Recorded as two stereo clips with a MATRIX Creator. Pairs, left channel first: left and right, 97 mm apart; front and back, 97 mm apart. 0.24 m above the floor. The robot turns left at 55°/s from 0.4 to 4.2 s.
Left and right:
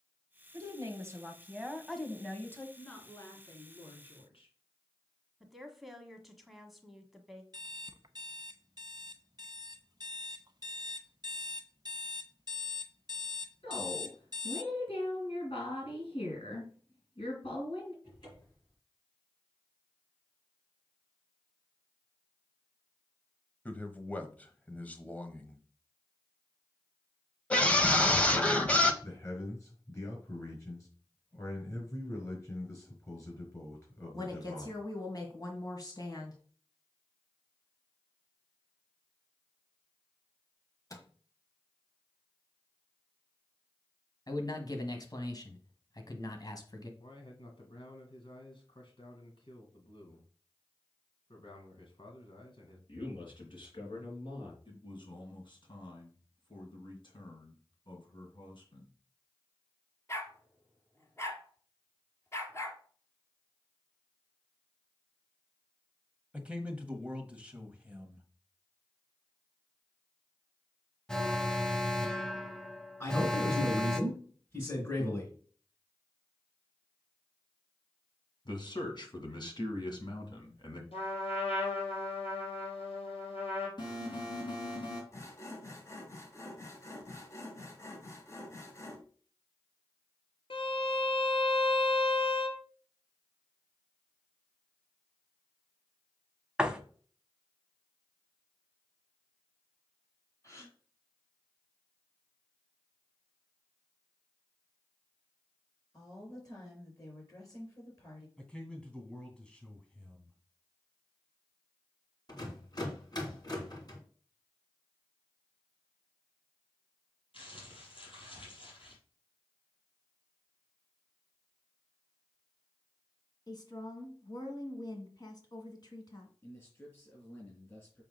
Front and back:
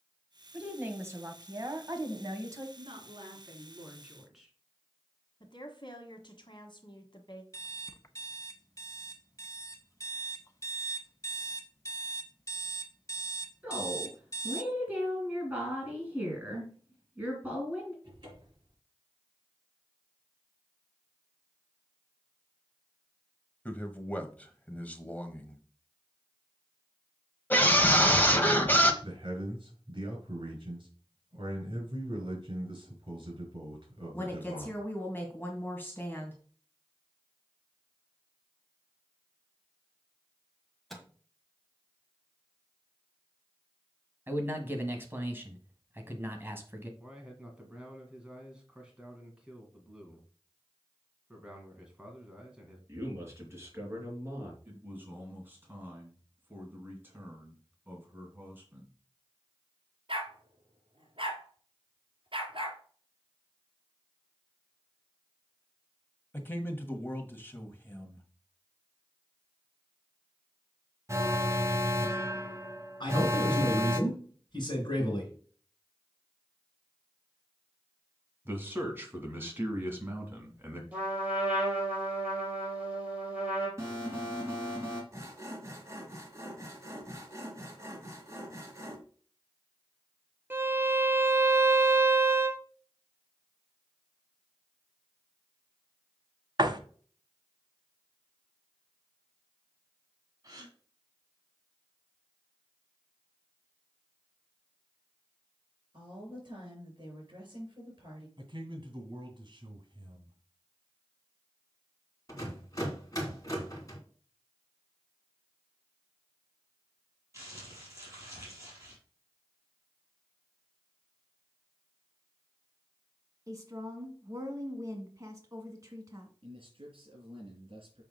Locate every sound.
0.5 s a woman speaking: 105° right, 1.4 m; by 2.7 s 140° left, 1.4 m
2.8 s a woman speaking: 170° left, 3 m; by 4.5 s 90° left, 3 m
5.4 s a woman speaking: 5° right, 1.5 m
7.5 s an alarm clock: 50° right, 0.8 m
13.6 s a woman speaking: 110° left, 4.5 m
18.0 s a cupboard door: 135° left, 4.5 m
23.6 s a man speaking: 45° left, 1.0 m
27.5 s a scream: 30° left, 1.1 m
29.0 s a man speaking: 145° left, 4.5 m
34.1 s a woman speaking: 60° left, 2 m
40.9 s a microwave: 85° left, 1.5 m
44.3 s a man speaking: 120° left, 1.3 m
47.0 s a man speaking: 100° left, 1.9 m
52.9 s a man speaking: 120° left, 3.5 m
54.6 s a man speaking: 110° left, 2.5 m
60.1 s a dog barking: 150° left, 1.7 m
66.3 s a man speaking: 30° right, 1.1 m
71.1 s an alarm: 165° left, 0.9 m
73.0 s a man speaking: 25° left, 2.5 m
78.5 s a man speaking: 115° left, 2 m
80.9 s a trumpet: 105° left, 3.5 m
83.8 s an alarm: 120° left, 4 m
85.1 s sawing: 135° left, 2.0 m
90.5 s a violin: 110° left, 0.8 m
96.6 s a door slam: 165° right, 0.9 m
100.4 s a gasp: 140° left, 2.5 m
105.9 s a woman speaking: 140° left, 5 m
108.4 s a man speaking: 170° left, 2.5 m
112.3 s a rattle: 50° left, 2.5 m
117.3 s crumpling: 120° left, 4.5 m
123.5 s a woman speaking: 130° left, 1.9 m
126.4 s a man speaking: 155° left, 5 m